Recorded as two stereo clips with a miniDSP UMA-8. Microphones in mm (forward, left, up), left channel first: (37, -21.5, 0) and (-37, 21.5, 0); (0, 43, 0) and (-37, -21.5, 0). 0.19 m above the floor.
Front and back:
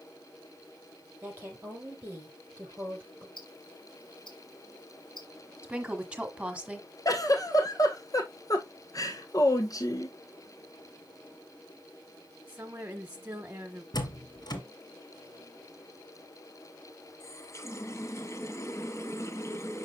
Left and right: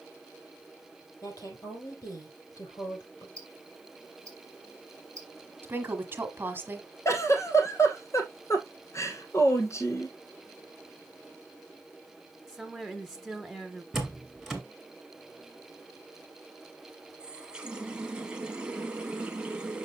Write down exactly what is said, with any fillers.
There can only be to hold. Sprinkle with chopped parsley. Oh, gee. Somewhere in the still air of the...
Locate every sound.
1.2 s a woman speaking: 85° left, 4.5 m
3.4 s ticking: 10° right, 3 m
5.6 s a woman speaking: 145° right, 1.4 m
7.0 s a giggle: 15° left, 1.2 m
12.5 s a woman speaking: 140° left, 1.0 m
13.9 s a door slam: 35° right, 1.8 m
17.2 s a running tap: 50° right, 0.9 m